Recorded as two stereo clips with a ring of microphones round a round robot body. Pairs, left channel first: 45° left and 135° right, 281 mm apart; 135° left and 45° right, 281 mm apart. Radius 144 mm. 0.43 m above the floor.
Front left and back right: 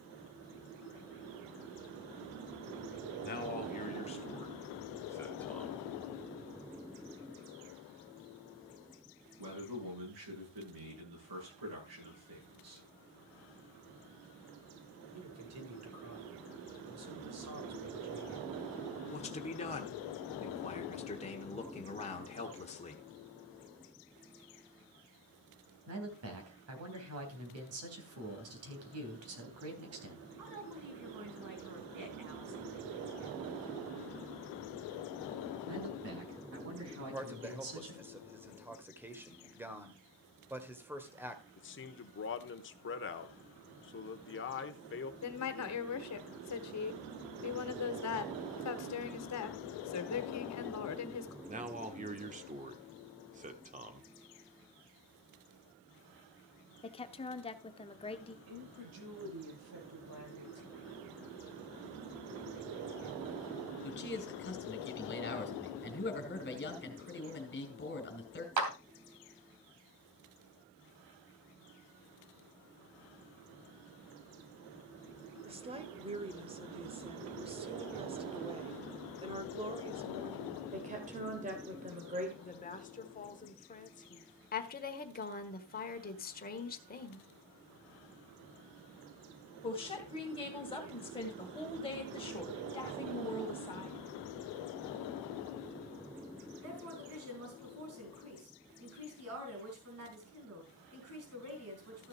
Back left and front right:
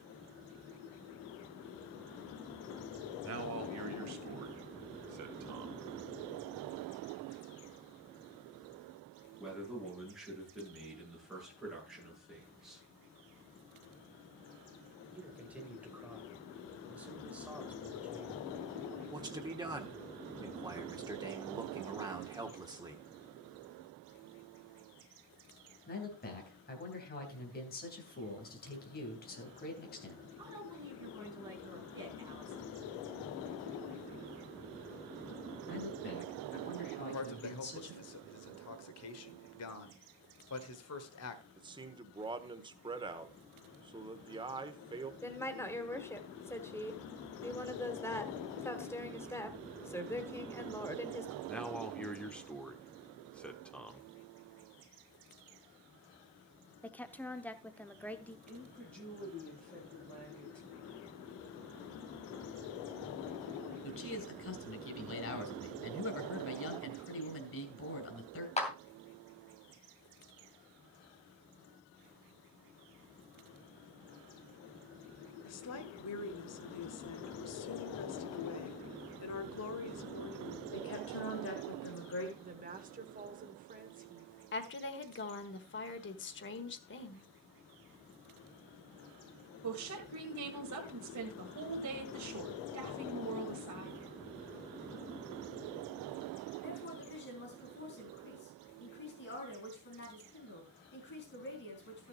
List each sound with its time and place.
3.2 s a man speaking: 10° right, 2.0 m; by 5.9 s 45° right, 2.5 m
9.4 s a man speaking: 135° right, 8 m
15.2 s a man speaking: 130° right, 2.5 m
19.1 s a man speaking: 15° left, 1.4 m
25.9 s a man speaking: 170° right, 3.5 m
30.4 s a woman speaking: 120° right, 4.5 m
35.6 s a man speaking: 175° right, 5 m
37.0 s a man speaking: 145° left, 1.5 m
41.6 s a man speaking: 25° left, 1.1 m
45.2 s a woman speaking: 55° left, 1.6 m
51.5 s a man speaking: 145° right, 1.2 m
56.8 s a woman speaking: 60° left, 0.8 m
58.5 s a woman speaking: 140° right, 9.5 m
63.8 s a man speaking: 95° left, 2.5 m
68.6 s a clap: 160° right, 2.5 m
75.4 s a woman speaking: 155° left, 1.4 m
80.7 s a woman speaking: 165° left, 2 m
82.4 s a woman speaking: straight ahead, 1.5 m
84.5 s a woman speaking: 95° left, 1.5 m
89.6 s a woman speaking: 25° right, 2.0 m
96.6 s a woman speaking: 175° right, 4.5 m